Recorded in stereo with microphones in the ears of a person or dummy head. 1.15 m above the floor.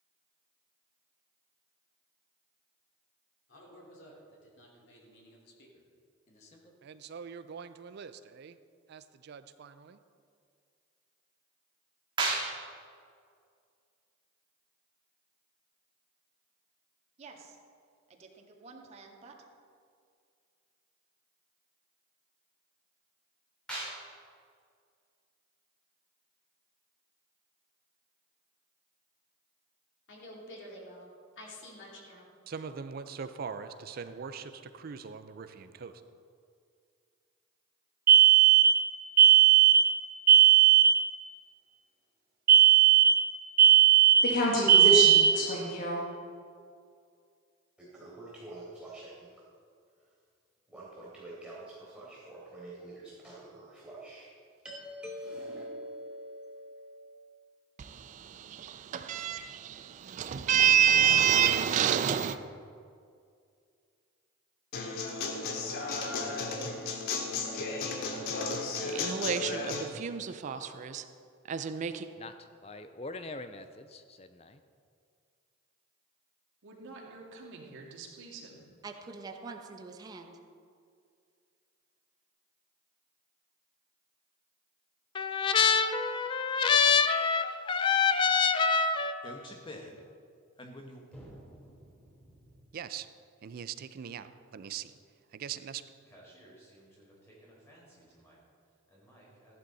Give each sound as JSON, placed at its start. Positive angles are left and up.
{"t": 3.5, "sound": "a man speaking", "side_deg": 80, "distance_m": 4.0}
{"t": 6.8, "sound": "a man speaking", "side_deg": -60, "distance_m": 0.6}
{"t": 12.2, "sound": "a clap", "side_deg": -20, "distance_m": 1.9}
{"t": 17.2, "sound": "a woman speaking", "side_deg": -35, "distance_m": 1.9}
{"t": 23.7, "sound": "a clap", "side_deg": 15, "distance_m": 4.0}
{"t": 30.1, "sound": "a woman speaking", "side_deg": 75, "distance_m": 3.5}
{"t": 32.5, "sound": "a man speaking", "side_deg": -50, "distance_m": 0.7}
{"t": 38.1, "sound": "a fire alarm", "side_deg": -40, "distance_m": 2.0}
{"t": 44.2, "sound": "a woman speaking", "side_deg": 50, "distance_m": 2.0}
{"t": 47.8, "sound": "a toilet flushing", "side_deg": 5, "distance_m": 3.0}
{"t": 54.6, "sound": "a doorbell", "side_deg": 0, "distance_m": 3.5}
{"t": 57.8, "sound": "a sliding door", "side_deg": -45, "distance_m": 0.6}
{"t": 64.7, "sound": "a guitar", "side_deg": 70, "distance_m": 1.5}
{"t": 68.8, "sound": "a woman speaking", "side_deg": -45, "distance_m": 0.7}
{"t": 72.2, "sound": "a man speaking", "side_deg": 30, "distance_m": 0.6}
{"t": 76.6, "sound": "a woman speaking", "side_deg": -70, "distance_m": 2.5}
{"t": 78.8, "sound": "a woman speaking", "side_deg": -20, "distance_m": 1.1}
{"t": 85.2, "sound": "a trumpet", "side_deg": 25, "distance_m": 0.6}
{"t": 89.2, "sound": "a man speaking", "side_deg": 30, "distance_m": 1.4}
{"t": 91.1, "sound": "an explosion", "side_deg": 10, "distance_m": 4.0}
{"t": 92.7, "sound": "a man speaking", "side_deg": -55, "distance_m": 0.7}
{"t": 96.0, "sound": "a man speaking", "side_deg": 20, "distance_m": 5.0}